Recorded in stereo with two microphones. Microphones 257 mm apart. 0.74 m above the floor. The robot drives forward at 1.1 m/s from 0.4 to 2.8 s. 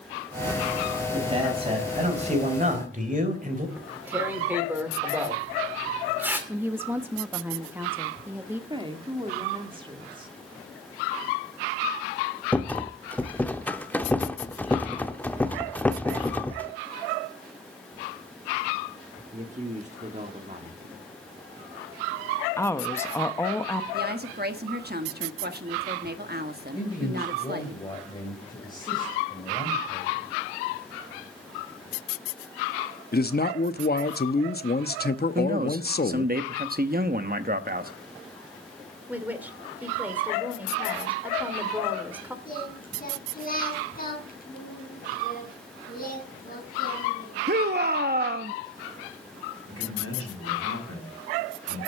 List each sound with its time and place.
1.1 s a man speaking: 20° right (ahead or behind), 4.5 m; by 3.7 s 30° right (ahead or behind), 3 m
3.8 s tearing paper: 5° right (ahead or behind), 2.5 m
6.5 s a woman speaking: 10° right (ahead or behind), 1.2 m
8.7 s a woman speaking: 20° right (ahead or behind), 1.7 m
12.5 s a rattle: 5° left (ahead or behind), 0.7 m
19.3 s a man speaking: 30° right (ahead or behind), 1.3 m
22.6 s a woman speaking: 10° left (ahead or behind), 0.9 m
23.9 s a woman speaking: 40° right (ahead or behind), 1.2 m
26.7 s a man speaking: 20° left (ahead or behind), 3 m
33.1 s a man speaking: 40° left (ahead or behind), 0.8 m
35.4 s a man speaking: 35° right (ahead or behind), 1.0 m
39.1 s a woman speaking: 5° right (ahead or behind), 1.9 m
42.5 s singing: 35° left (ahead or behind), 5.5 m
47.5 s a shout: 40° right (ahead or behind), 0.7 m
49.6 s a man speaking: 60° left (ahead or behind), 6.5 m